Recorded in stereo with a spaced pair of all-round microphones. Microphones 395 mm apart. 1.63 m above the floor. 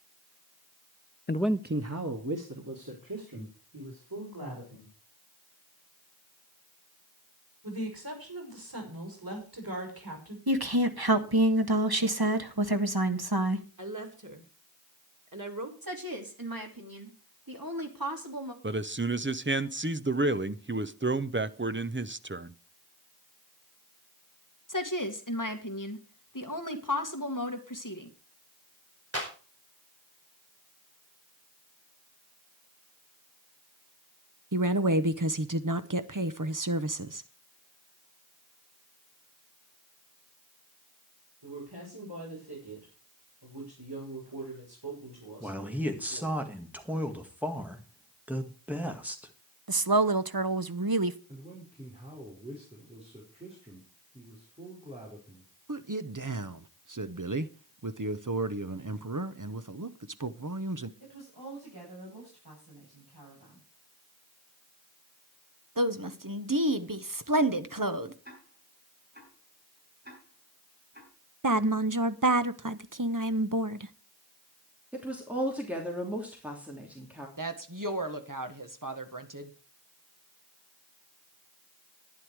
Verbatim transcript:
And when King Howell wist that it was Sir Tristram, he was full glad of him. With the exception of the sentinels left to guard Captain... You can't help being a doll, she said, with a resigned sigh. I left her, and I wrote... Such is, in my opinion, the only possible... Mo- but as soon as his hand seized the railing, he was thrown backward in his turn. Such is, in my opinion, the only possible mode of proceeding. He ran away because he did not get pay for his services. We were passing by the thicket, of which the young reporter had spoken to us. While he had sought and toiled afar, the best. The slow little turtle was really... And when King Howell wist that it was Sir Tristram, he was full glad of him. Put it down, said Billy, with the authority of an emperor and with a look that spoke volumes. And it was altogether a most fascinating caravan. Those must indeed be splendid clothes. Bad, monsieur, bad, replied the king. I am bored. It was altogether a most fascinating caravan. That's your lookout, his father grunted.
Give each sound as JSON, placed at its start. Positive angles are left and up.
{"t": 1.3, "sound": "a man speaking", "side_deg": 30, "distance_m": 0.5}
{"t": 7.6, "sound": "a woman speaking", "side_deg": -70, "distance_m": 6.0}
{"t": 10.5, "sound": "a woman speaking", "side_deg": -70, "distance_m": 1.6}
{"t": 13.8, "sound": "a woman speaking", "side_deg": -50, "distance_m": 2.5}
{"t": 15.8, "sound": "a woman speaking", "side_deg": -65, "distance_m": 3.0}
{"t": 18.6, "sound": "a man speaking", "side_deg": -30, "distance_m": 0.8}
{"t": 24.7, "sound": "a woman speaking", "side_deg": 55, "distance_m": 2.0}
{"t": 29.1, "sound": "a clap", "side_deg": -40, "distance_m": 5.0}
{"t": 34.5, "sound": "a woman speaking", "side_deg": -55, "distance_m": 0.9}
{"t": 41.4, "sound": "a woman speaking", "side_deg": -85, "distance_m": 6.0}
{"t": 45.4, "sound": "a man speaking", "side_deg": -5, "distance_m": 2.0}
{"t": 49.7, "sound": "a woman speaking", "side_deg": -65, "distance_m": 0.8}
{"t": 51.3, "sound": "a man speaking", "side_deg": -15, "distance_m": 4.5}
{"t": 55.7, "sound": "a man speaking", "side_deg": -55, "distance_m": 0.8}
{"t": 61.0, "sound": "a woman speaking", "side_deg": -80, "distance_m": 8.0}
{"t": 65.8, "sound": "a woman speaking", "side_deg": -60, "distance_m": 1.2}
{"t": 68.2, "sound": "ticking", "side_deg": -25, "distance_m": 6.0}
{"t": 71.4, "sound": "a woman speaking", "side_deg": -55, "distance_m": 0.9}
{"t": 74.9, "sound": "a woman speaking", "side_deg": -5, "distance_m": 3.0}
{"t": 77.4, "sound": "a woman speaking", "side_deg": -55, "distance_m": 1.7}